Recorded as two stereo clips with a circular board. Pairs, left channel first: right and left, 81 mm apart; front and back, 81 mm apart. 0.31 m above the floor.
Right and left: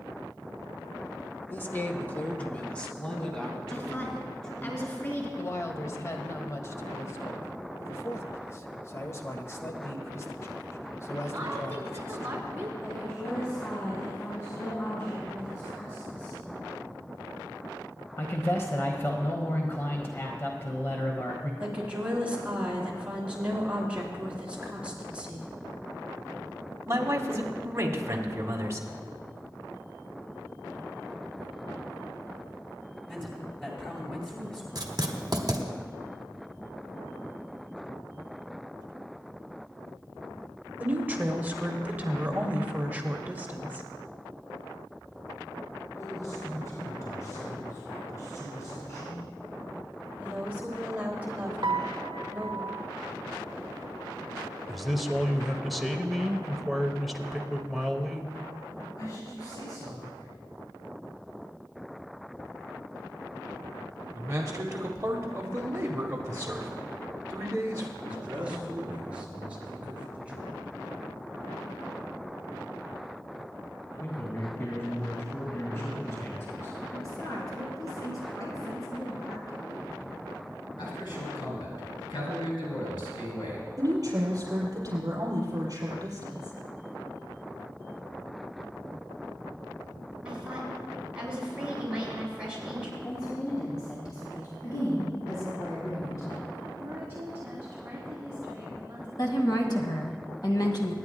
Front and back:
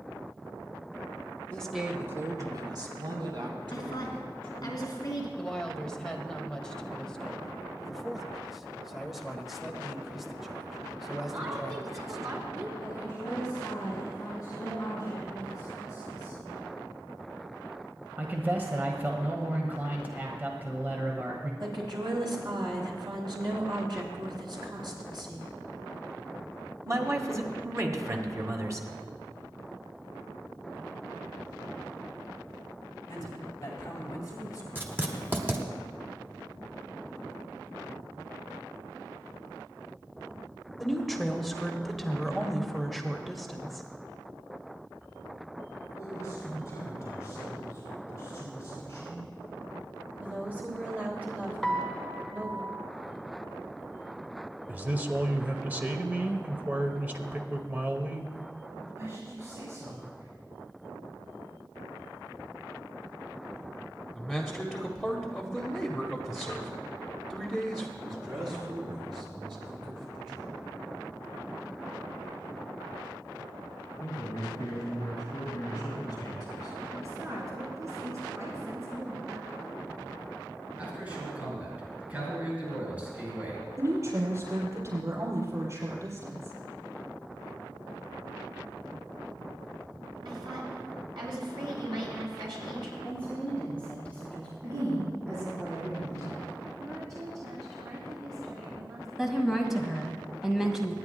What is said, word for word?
This gave the clergyman a splendid opportunity. I thought, I was afraid. The Wilders had not much to boast of. For fourth place, Cyrus Whiting slightly increased the charge, so as to try to succeed. I confess that I felt no more inclined to act up to the letter of our agreement. Like a joyless eye that finds no object worth its constancy. My wife is a great friend of your mother's. And that problem went through. The new trail skirted the timber only for a short distance. Is this all you have to say to me? Inquired Mister Pickwick mildly. Why should you say so? The master took a part of the labor of the servant. Three days. After she combat, Cavalier de Royals gave way. The new trail skirted the timber only for a short distance. I thought, I was afraid you might have fresh ink. And Serena didn't set to speak. Again, as if I agreed. Let him write to her and mention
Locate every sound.
1.5 s a woman speaking: 50° right, 1.0 m; by 4.7 s 175° right, 4 m
3.7 s a woman speaking: 35° right, 3.5 m
5.4 s a woman speaking: 75° right, 1.0 m
7.8 s a man speaking: 95° right, 1.0 m
11.3 s a woman speaking: 150° left, 4 m
12.8 s a woman speaking: 45° right, 4.5 m
18.2 s a man speaking: 130° right, 1.3 m
21.6 s a woman speaking: 165° left, 4 m
26.9 s a man speaking: 140° left, 1.7 m
33.1 s a man speaking: 25° right, 2 m
34.8 s writing: 120° left, 1.2 m
40.8 s a woman speaking: 85° left, 1.2 m
45.9 s a man speaking: 45° right, 3.5 m
50.2 s a woman speaking: 130° left, 1.3 m
51.6 s a piano: 85° left, 0.9 m
54.7 s a man speaking: straight behind, 0.9 m
58.7 s a man speaking: 125° right, 4.5 m
64.2 s a man speaking: 90° left, 1.0 m
68.0 s a man speaking: 165° left, 4.5 m
74.0 s a man speaking: 35° right, 4 m
76.9 s a woman speaking: 130° right, 3.5 m
80.8 s a man speaking: 110° right, 5.5 m
83.8 s a woman speaking: 130° left, 6.5 m
90.2 s a woman speaking: 165° left, 5 m
93.0 s a woman speaking: 70° right, 2.5 m
94.6 s a woman speaking: 135° right, 3.5 m
96.8 s a woman speaking: 145° left, 2.5 m
99.2 s a woman speaking: 95° right, 1.7 m